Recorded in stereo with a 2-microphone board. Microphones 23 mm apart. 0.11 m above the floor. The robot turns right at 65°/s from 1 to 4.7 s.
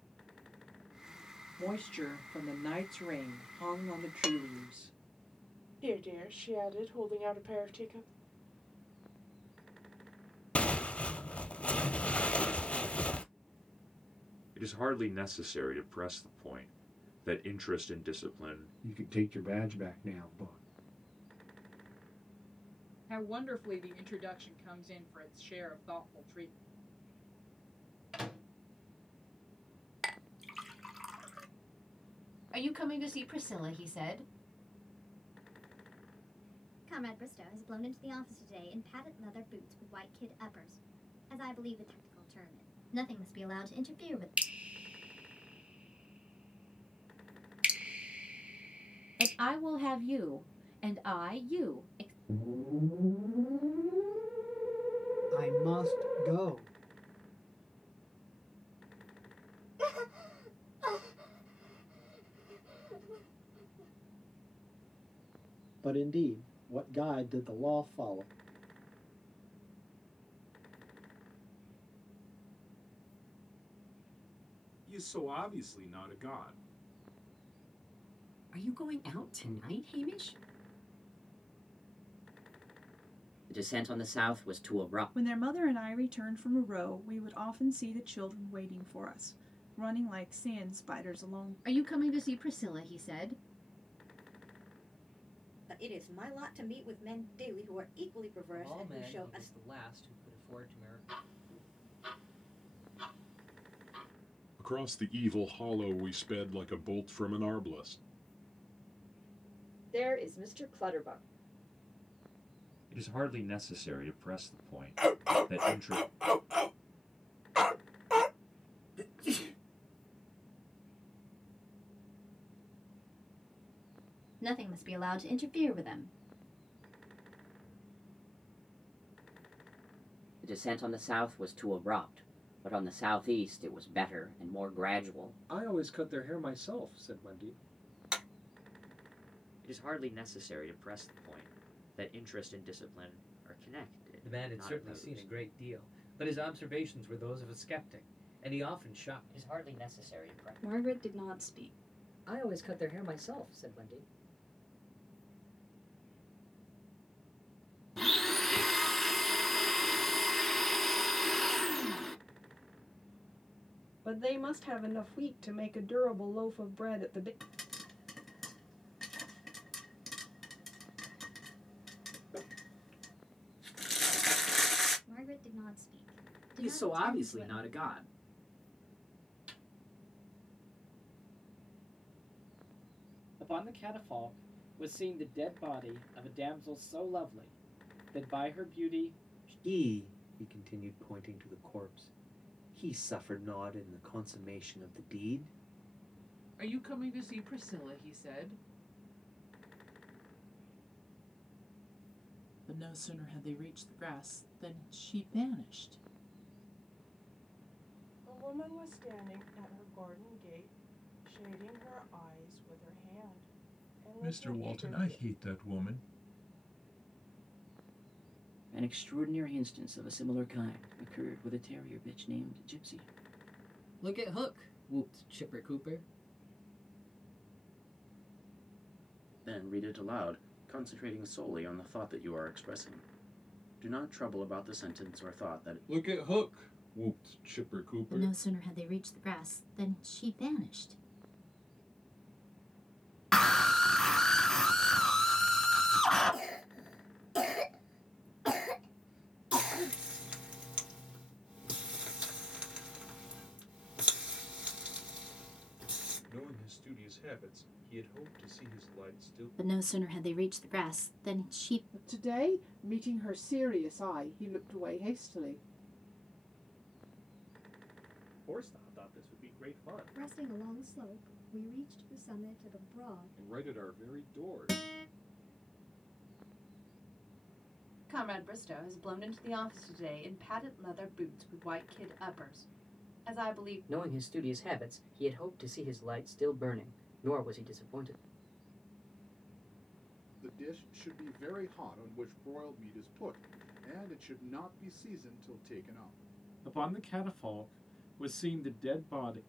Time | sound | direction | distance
1.6 | a woman speaking | 75° left | 2.0 m
4.2 | dishes clattering | 20° right (ahead or behind) | 1.0 m
5.8 | a woman speaking | 55° right (ahead or behind) | 3 m
10.6 | tearing paper | 55° left (ahead or behind) | 0.7 m
14.6 | a man speaking | 25° right (ahead or behind) | 1.2 m
18.8 | a man speaking | 40° right (ahead or behind) | 2.5 m
23.1 | a woman speaking | 20° right (ahead or behind) | 1.9 m
28.1 | a microwave | 20° right (ahead or behind) | 1.6 m
30.0 | a clink | 10° right (ahead or behind) | 0.8 m
32.5 | a woman speaking | 55° right (ahead or behind) | 3 m
36.9 | a woman speaking | 15° right (ahead or behind) | 1.7 m
42.9 | a woman speaking | 15° left (ahead or behind) | 1.5 m
44.4 | dripping | 55° right (ahead or behind) | 0.9 m
49.2 | a woman speaking | 45° right (ahead or behind) | 1.8 m
52.3 | a whoosh | 35° right (ahead or behind) | 1.5 m
55.3 | a man speaking | 25° right (ahead or behind) | 1.4 m
59.8 | a gasp | 60° right (ahead or behind) | 2.5 m
65.8 | a man speaking | 50° right (ahead or behind) | 2 m
74.9 | a man speaking | 10° right (ahead or behind) | 1.3 m
78.5 | a woman speaking | 5° right (ahead or behind) | 1.3 m
83.5 | a man speaking | 30° right (ahead or behind) | 1.5 m
85.2 | a woman speaking | 35° right (ahead or behind) | 1.2 m
91.7 | a woman speaking | 10° left (ahead or behind) | 1.7 m
95.7 | a woman speaking | 50° right (ahead or behind) | 3 m
98.5 | a man speaking | 35° right (ahead or behind) | 2.5 m
101.1 | ticking | 30° right (ahead or behind) | 1.8 m
104.6 | a man speaking | 20° right (ahead or behind) | 1.1 m
109.9 | a woman speaking | 35° right (ahead or behind) | 2 m
112.9 | a man speaking | 15° right (ahead or behind) | 2.5 m
115.0 | a dog barking | 20° right (ahead or behind) | 1.3 m
119.0 | a sneeze | 5° right (ahead or behind) | 1.1 m
124.4 | a woman speaking | 40° right (ahead or behind) | 2 m
130.4 | a man speaking | 45° right (ahead or behind) | 1.5 m
135.5 | a man speaking | 40° right (ahead or behind) | 1.5 m
138.1 | a clap | 35° right (ahead or behind) | 1.7 m
139.6 | a man speaking | 25° right (ahead or behind) | 1.2 m
144.2 | a man speaking | 30° right (ahead or behind) | 2.5 m
149.3 | a man speaking | 55° right (ahead or behind) | 3 m
150.6 | a woman speaking | 40° right (ahead or behind) | 2.5 m
152.3 | a man speaking | 30° right (ahead or behind) | 2 m
158.0 | a blender | 5° left (ahead or behind) | 0.5 m
164.1 | a woman speaking | 30° right (ahead or behind) | 2.5 m
167.4 | a pop | centre (ahead or behind) | 1.4 m
172.3 | crumpling | 5° left (ahead or behind) | 1.9 m
175.1 | a woman speaking | 30° right (ahead or behind) | 1.8 m
176.6 | a man speaking | 20° right (ahead or behind) | 1.3 m
179.5 | a snare drum | 55° right (ahead or behind) | 1.5 m
183.4 | a man speaking | 45° right (ahead or behind) | 2.5 m
189.6 | a man speaking | 45° right (ahead or behind) | 2 m
196.6 | a woman speaking | 40° right (ahead or behind) | 1.8 m
202.7 | a woman speaking | 5° left (ahead or behind) | 1.6 m
208.3 | a woman speaking | 30° right (ahead or behind) | 2.5 m
214.2 | a man speaking | 25° left (ahead or behind) | 1.4 m
218.7 | a man speaking | 45° right (ahead or behind) | 2 m
224.0 | a man speaking | centre (ahead or behind) | 1.9 m
229.5 | a man speaking | 35° right (ahead or behind) | 1.3 m
235.9 | a man speaking | 40° right (ahead or behind) | 1.7 m
238.1 | a woman speaking | 25° left (ahead or behind) | 1.5 m
243.3 | a scream | 20° left (ahead or behind) | 1.2 m
246.3 | a cough | 15° right (ahead or behind) | 1.4 m
249.5 | frying | 55° right (ahead or behind) | 2.5 m
256.3 | a man speaking | 40° right (ahead or behind) | 2.5 m
259.6 | a woman speaking | 15° right (ahead or behind) | 1.1 m
261.9 | a woman speaking | 55° right (ahead or behind) | 1.9 m
268.5 | a man speaking | 40° right (ahead or behind) | 1.5 m
270.1 | a woman speaking | 35° right (ahead or behind) | 1.9 m
273.4 | a man speaking | 55° right (ahead or behind) | 2.5 m
274.7 | a guitar | 5° left (ahead or behind) | 0.9 m
278.1 | a woman speaking | 55° right (ahead or behind) | 3 m
283.9 | a man speaking | 50° right (ahead or behind) | 2.5 m
290.4 | a man speaking | 40° right (ahead or behind) | 1.6 m
296.6 | a man speaking | 20° left (ahead or behind) | 1.1 m